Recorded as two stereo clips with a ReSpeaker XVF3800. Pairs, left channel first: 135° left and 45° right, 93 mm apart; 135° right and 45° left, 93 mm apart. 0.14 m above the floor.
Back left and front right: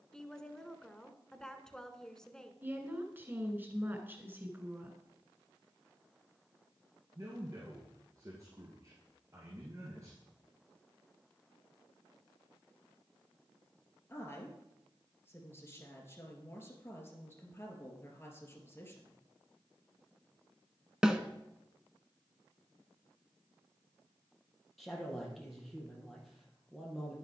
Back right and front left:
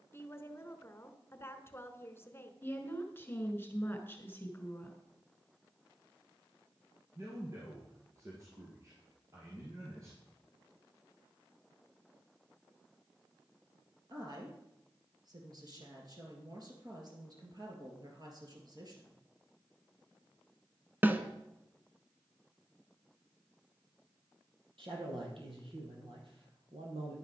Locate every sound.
0.1 s a woman speaking: 150° right, 1.1 m
2.6 s a woman speaking: 90° right, 1.7 m
7.2 s a man speaking: straight ahead, 3 m
14.1 s a woman speaking: 75° left, 3 m
21.0 s a snare drum: 25° left, 1.0 m
24.8 s a man speaking: 45° left, 5 m